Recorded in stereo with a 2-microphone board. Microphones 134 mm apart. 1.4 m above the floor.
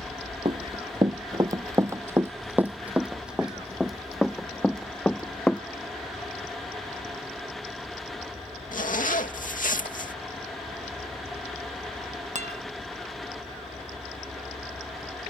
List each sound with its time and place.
0.5 s running footsteps: 40° right (ahead or behind); by 5.6 s 10° left (ahead or behind)
8.7 s a zipper: 85° left
12.3 s a guitar: 65° right (ahead or behind)